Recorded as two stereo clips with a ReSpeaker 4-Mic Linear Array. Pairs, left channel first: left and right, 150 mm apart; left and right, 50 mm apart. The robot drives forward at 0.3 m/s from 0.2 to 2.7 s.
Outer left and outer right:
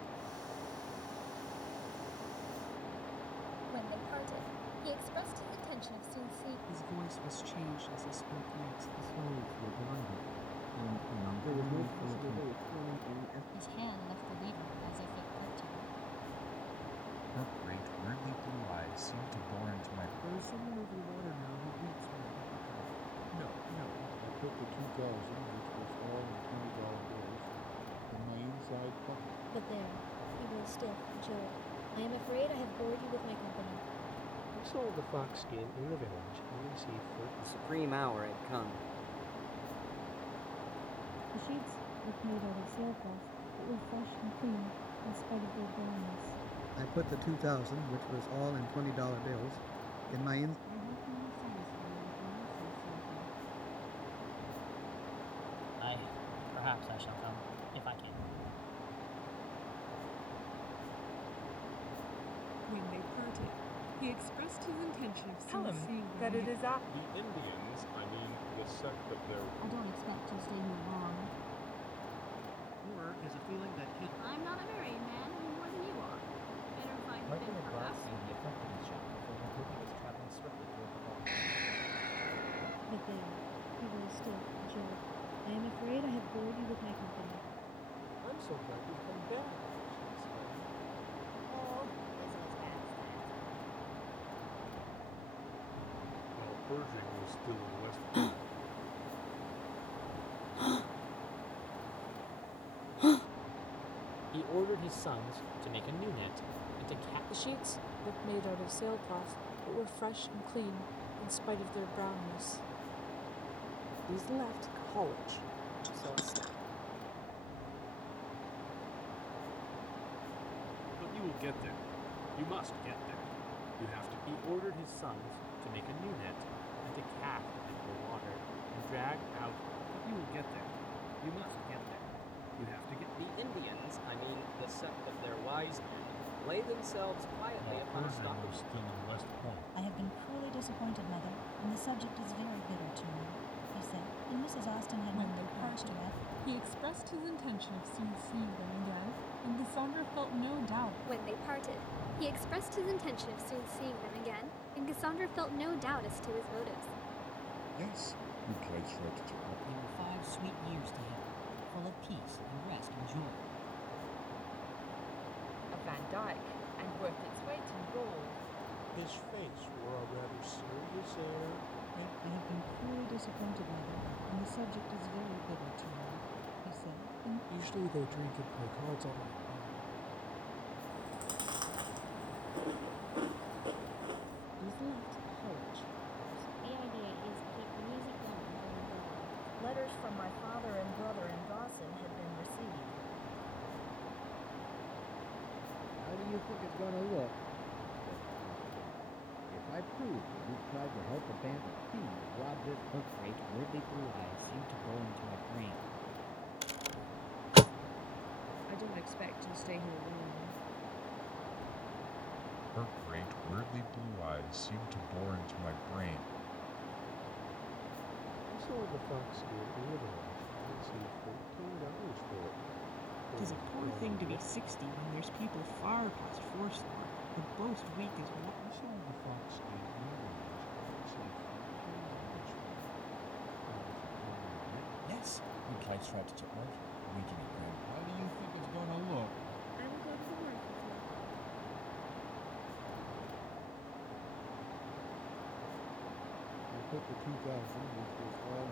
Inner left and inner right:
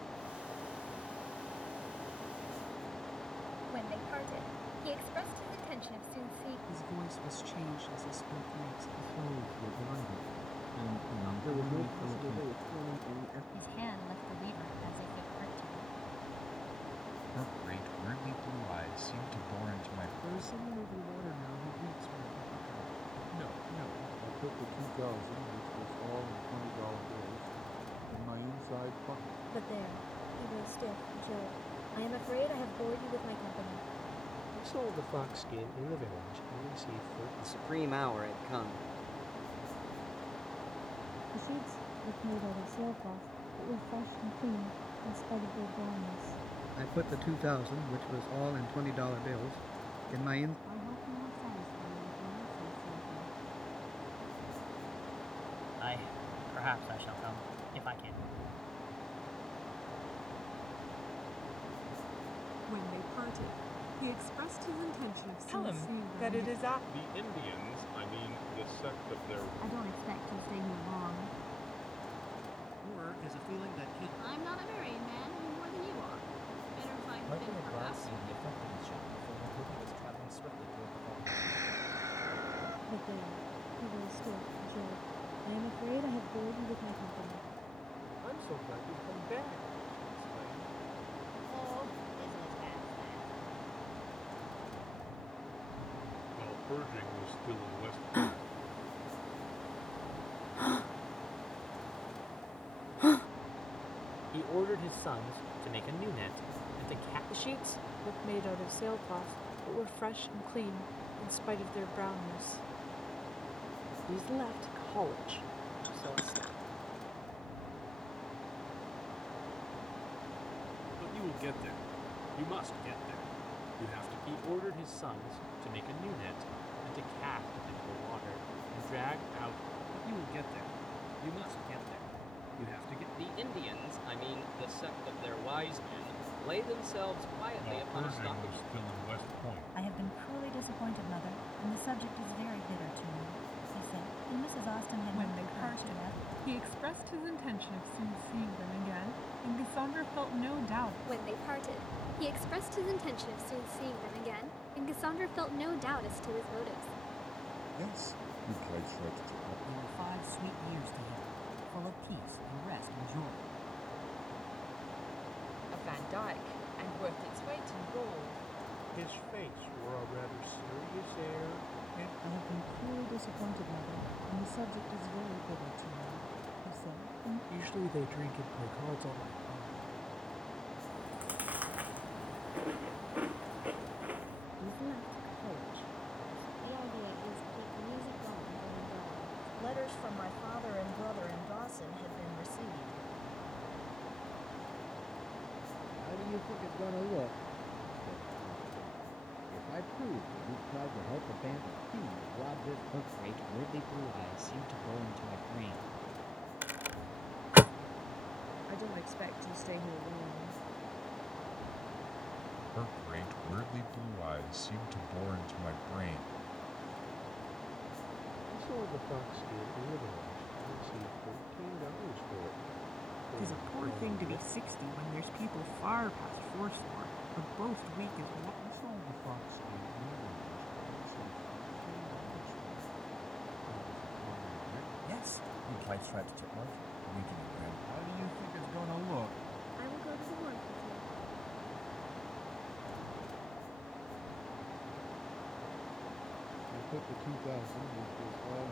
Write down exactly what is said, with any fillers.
When they parted, he expressed his intention of soon seeing. His voice was changed as he spoke next. His hand left the reaver as if it hurt him. Her great, weirdly blue eyes seemed to bore into my... There's someone over the water now who beats me. No, no. I put the two thousand, which was all in twenty dollar bills, in my inside pocket. But there, he was stiff and chilled. I am afraid I have bored you with my company. We sold the fox skin in the village and received for the supreme hour had come. The seats looked made out of sailcloth, but were fresh and clean in spite of their brownness. I put the two thousand, which was all in twenty dollar bills, in my in. I hope you are satisfied with what I say, Sophie. I, perhaps I shall come, if I can. When they parted, he expressed his intention of seeing. Tell him that it is I. The Indians, I mean, the sect of their. I don't expect to stay here long. Or is a feeling that kid. I'm not a married man any more than you are. Better find him in perhaps. Might be the effectiveness shop before the movie was traveling swiftly toward the hall. But there, he was still absorbed. I am afraid I have bored you with my company. I'm so glad you've come back. Oh, isn't it fast, man? Well, Pershing was still in West Point. He ordered his sons to make a new net, and to catch the sheets looked made out of sailcloth, but were fresh and clean, in spite of their brownness. He's left college to sell a staff. But you will get there. You must get there. You have to. He ordered his sons to make a new net, and to cast it into the water, and drag out. But you will get there. You must get there. You have to get. The Indians, I mean the sect of their wise men, lay themselves quietly well, upon a stock of still in West Point. I have been cruelly disappointed, Mother, and the subject is very bitter to me. He said, when Missus Austen had when they parted, he expressed his intention of soon seeing them again, and Cassandra felt no doubt. When they parted, he expressed his intention of soon seeing them again, and Cassandra felt no doubt as to his motives. Yes, he played church to her. There were five sweet years to him, full of peace and rest and joy. A Van Dyke, and worth its weight in gold. His face wore a rather serious air. I have been cruelly disappointed, Mother, and the subject is very bitter to me, he said. Usually they drink and play cards all night long. He's left college. The idea is to keep the music going and going. Letters from my father and brother in Dawson had been received. How do you think it's going to look? If I prove that you tried to help a band of thieves rob this book crate, weirdly blue eyes seemed to bore into my brain. I don't expect to stay here long. Her great, weirdly blue eyes seemed to bore into my brain. I sold the fox skin in the village. I received thirteen dollars for it. It is a poor thing to get sixty when there's people far past fourscore, but both weak as one. I sold the fox skin in the village. I received thirteen dollars for it. Yes, he twice tried to tip off, winking at them. How do you think it's going to look? I put the two thousand, which was all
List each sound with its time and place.
3.7 s a woman speaking: 30° right (ahead or behind)
6.7 s a woman speaking: centre (ahead or behind)
9.0 s a man speaking: 25° right (ahead or behind)
11.4 s a man speaking: 70° right (ahead or behind)
13.5 s a woman speaking: 35° left (ahead or behind)
17.4 s a man speaking: 20° left (ahead or behind)
20.2 s a woman speaking: 15° right (ahead or behind)
24.2 s a man speaking: 65° right (ahead or behind)
29.5 s a woman speaking: 50° left (ahead or behind)
34.5 s a man speaking: 10° right (ahead or behind)
37.4 s a man speaking: 15° right (ahead or behind)
41.3 s a woman speaking: 65° right (ahead or behind)
46.8 s a man speaking: 25° right (ahead or behind)
50.7 s a woman speaking: 65° right (ahead or behind)
55.8 s a man speaking: 40° right (ahead or behind)
62.7 s a woman speaking: 75° right (ahead or behind)
65.5 s a woman speaking: 15° left (ahead or behind)
66.9 s a man speaking: 30° left (ahead or behind)
69.6 s a woman speaking: 35° right (ahead or behind)
72.8 s a man speaking: 5° right (ahead or behind)
74.2 s a woman speaking: 10° right (ahead or behind)
77.3 s a man speaking: 10° right (ahead or behind)
81.3 s a scream: 80° right
82.9 s a woman speaking: 60° right (ahead or behind)
88.2 s a man speaking: 35° right (ahead or behind)
91.5 s a woman speaking: 15° right (ahead or behind)
96.3 s a man speaking: 25° left (ahead or behind)
98.1 s a gasp: 40° left (ahead or behind)
104.3 s a man speaking: 40° left (ahead or behind)
107.3 s a woman speaking: 30° left (ahead or behind)
114.1 s a woman speaking: 20° right (ahead or behind)
115.8 s a dropped coin: 35° left (ahead or behind)
121.0 s a man speaking: 5° right (ahead or behind)
124.3 s a man speaking: 15° right (ahead or behind)
129.9 s a man speaking: 10° right (ahead or behind)
133.2 s a man speaking: 20° right (ahead or behind)
137.6 s a man speaking: 35° left (ahead or behind)
139.8 s a woman speaking: 40° left (ahead or behind)
145.1 s a woman speaking: 35° right (ahead or behind)
151.1 s a woman speaking: centre (ahead or behind)
157.7 s a man speaking: 70° right (ahead or behind)
159.7 s a man speaking: 50° right (ahead or behind)
165.7 s a woman speaking: 10° right (ahead or behind)
169.0 s a man speaking: 35° left (ahead or behind)
172.2 s a woman speaking: 80° right
177.5 s a woman speaking: 35° right (ahead or behind)
180.9 s chewing: 30° right (ahead or behind)
184.6 s a woman speaking: 30° right (ahead or behind)
186.6 s a woman speaking: 45° right (ahead or behind)
189.6 s a woman speaking: 10° left (ahead or behind)
196.0 s a man speaking: 5° left (ahead or behind)
202.9 s a man speaking: 10° right (ahead or behind)
206.6 s a rattle: 40° right (ahead or behind)
208.7 s a woman speaking: 70° right (ahead or behind)
212.8 s a man speaking: 5° left (ahead or behind)
218.5 s a man speaking: 25° right (ahead or behind)
223.4 s a woman speaking: 45° right (ahead or behind)
228.6 s a man speaking: 65° right (ahead or behind)
235.1 s a man speaking: 50° right (ahead or behind)
237.9 s a man speaking: 45° right (ahead or behind)
239.8 s a woman speaking: 80° right
246.7 s a man speaking: 20° right (ahead or behind)